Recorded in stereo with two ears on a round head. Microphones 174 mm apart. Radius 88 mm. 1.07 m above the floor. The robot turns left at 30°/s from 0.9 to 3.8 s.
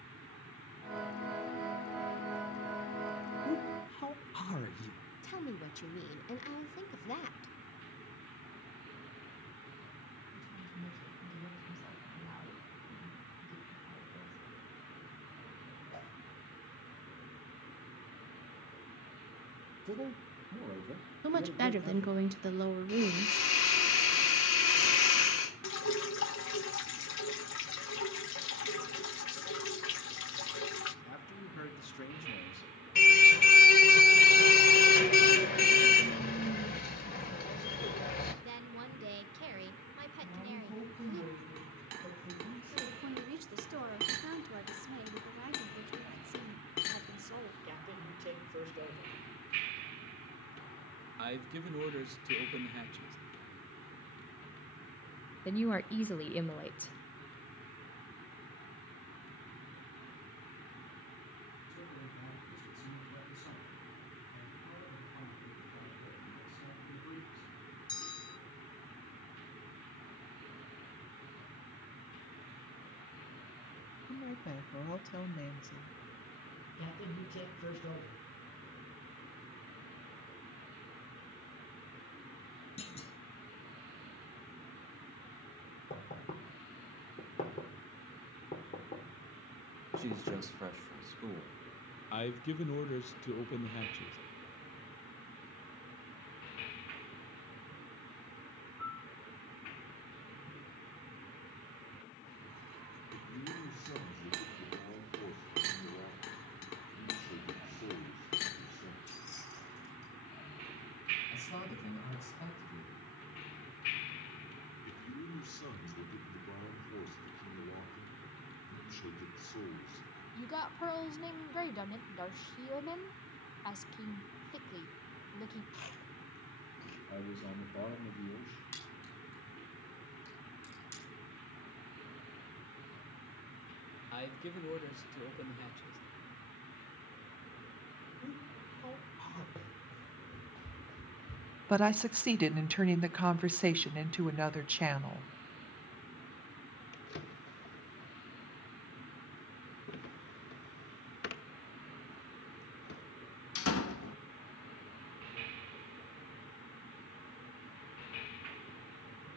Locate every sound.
3.5 s a man speaking: 25° left (ahead or behind), 0.8 m; by 5.0 s 30° left (ahead or behind), 0.8 m
5.2 s a woman speaking: 35° left (ahead or behind), 0.8 m
10.3 s a woman speaking: 20° left (ahead or behind), 9.5 m
15.9 s a whoosh: 60° left (ahead or behind), 9 m
19.9 s a man speaking: 25° right (ahead or behind), 1.8 m
21.2 s a woman speaking: 50° right (ahead or behind), 0.8 m
22.9 s a hiss: 70° left (ahead or behind), 2 m
25.6 s dripping: 70° left (ahead or behind), 0.9 m
31.1 s a man speaking: 65° left (ahead or behind), 2.0 m
33.0 s a car horn: 50° left (ahead or behind), 2.5 m
38.4 s a woman speaking: 60° right (ahead or behind), 1.1 m
40.2 s a woman speaking: 10° right (ahead or behind), 6 m
43.0 s a woman speaking: 70° right (ahead or behind), 1.1 m
47.6 s a man speaking: 40° right (ahead or behind), 4.5 m
51.2 s a man speaking: 50° right (ahead or behind), 1.1 m
55.5 s a woman speaking: 10° left (ahead or behind), 0.8 m
61.7 s a man speaking: 85° left, 5.5 m
67.9 s a bell: 20° left (ahead or behind), 0.7 m
74.1 s a woman speaking: 40° left (ahead or behind), 0.9 m
76.8 s a man speaking: 60° left (ahead or behind), 4 m
82.8 s a clunk: 30° left (ahead or behind), 1.1 m
85.9 s knocking: 40° left (ahead or behind), 3.5 m
90.0 s a man speaking: 15° right (ahead or behind), 1.9 m
92.1 s a man speaking: 35° left (ahead or behind), 0.5 m
98.8 s a piano: 70° left (ahead or behind), 2.5 m
103.1 s a man speaking: 60° left (ahead or behind), 2.5 m
109.1 s keys jangling: 60° left (ahead or behind), 9 m
111.3 s a man speaking: 35° left (ahead or behind), 9 m
114.8 s a man speaking: 80° left, 3 m
120.3 s a woman speaking: 20° left (ahead or behind), 0.6 m
125.7 s chewing: 65° left (ahead or behind), 3.5 m
127.1 s a man speaking: 55° left (ahead or behind), 1.5 m
128.7 s a crack: 15° left (ahead or behind), 7.5 m
134.1 s a man speaking: 40° left (ahead or behind), 1.8 m
138.2 s a man speaking: 30° left (ahead or behind), 4.5 m
139.6 s running footsteps: 10° left (ahead or behind), 6 m; by 141.5 s 20° left (ahead or behind), 8.5 m
141.7 s a woman speaking: 10° right (ahead or behind), 0.8 m
146.9 s a drawer: 55° left (ahead or behind), 1.0 m
153.6 s a door slam: 80° left, 1.0 m